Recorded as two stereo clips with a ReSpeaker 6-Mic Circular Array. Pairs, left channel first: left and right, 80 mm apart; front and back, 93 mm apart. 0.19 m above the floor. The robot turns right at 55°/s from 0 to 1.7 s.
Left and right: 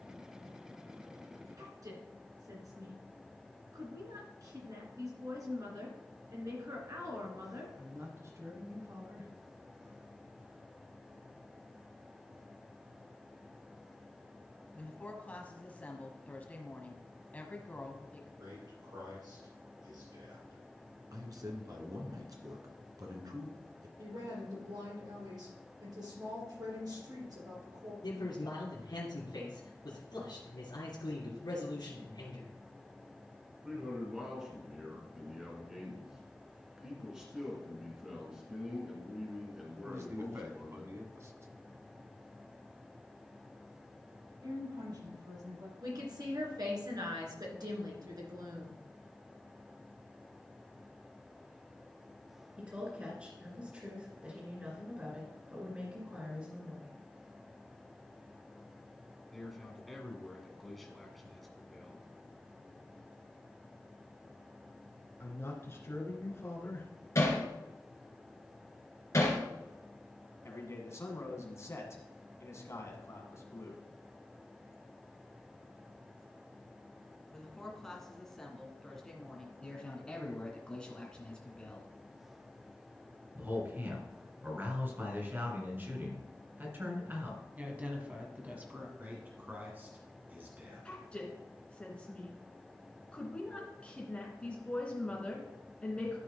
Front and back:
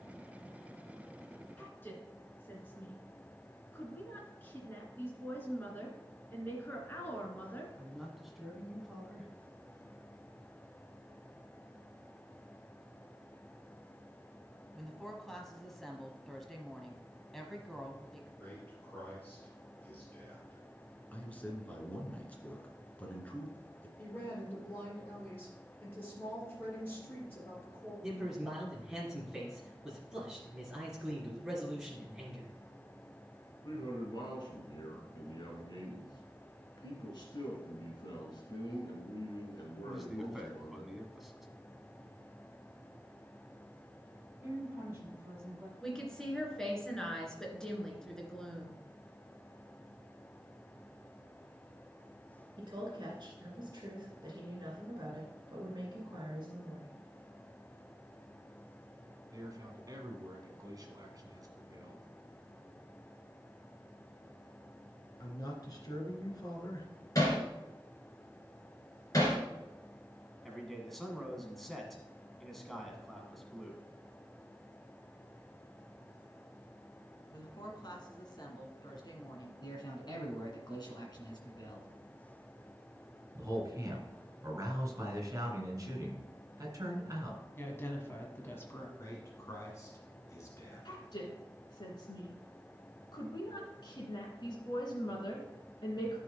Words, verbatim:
Captain, said Snape, could we not kidnap these boys' mother and make her our mother? I'm not disturbing you, Potter. When the four classes assembled Thursday morning, every girl with a great Christ is dead. I was saddened by one night's work, but in truth, he ran into blind alleys, into small threading streets about the court. Nipper's mild and handsome face was flushed, and his eyes gleamed with resolution and anger. Three hundred miles from here, in the Alleghenies, people still can be found spinning and weaving and wearing most of the emphasis. We could see her face and eyes, but dimly through the gloom. He told Ketch, of his truth, that he knew nothing about it, but would make inquiries in the morning. They are found everywhere that glacial action has prevailed. I'm not disturbing you, Father. Every day the sun rose and set in a sky of cloudless blue. When the four classes assembled Thursday morning, they are found everywhere that glacial action has prevailed. The whole camp, aroused by the shouting and shooting, had turned out. He identified the desperate. Great Christ is dead. Captain, said Snape, could we not kidnap these boys' mother and make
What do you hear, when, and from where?
1.6 s a woman speaking: 70° right, 2.5 m; by 7.7 s 60° right, 2.5 m
7.8 s a man speaking: 95° right, 1.3 m
14.7 s a woman speaking: 85° left, 1.0 m
18.4 s a man speaking: 70° right, 4.5 m
21.1 s a man speaking: 70° right, 2 m
24.0 s a woman speaking: 70° right, 4.5 m
28.0 s a man speaking: 100° left, 2.5 m
33.6 s a man speaking: 10° right, 2.5 m
39.8 s a man speaking: 95° right, 1.2 m
44.4 s a woman speaking: 115° right, 4.5 m
45.8 s a woman speaking: 80° right, 2 m
52.6 s a woman speaking: 150° right, 2.0 m
59.3 s a man speaking: 175° left, 1.6 m
65.2 s a man speaking: 35° left, 2 m
67.2 s hammering: 45° left, 2.5 m
70.5 s a man speaking: 90° left, 1.6 m
77.3 s a woman speaking: 5° left, 1.8 m
79.6 s a man speaking: 15° left, 2 m
83.3 s a man speaking: 140° right, 2.5 m
87.6 s a woman speaking: 40° right, 1.5 m
89.0 s a man speaking: 35° right, 1.4 m
90.8 s a woman speaking: 15° left, 2.5 m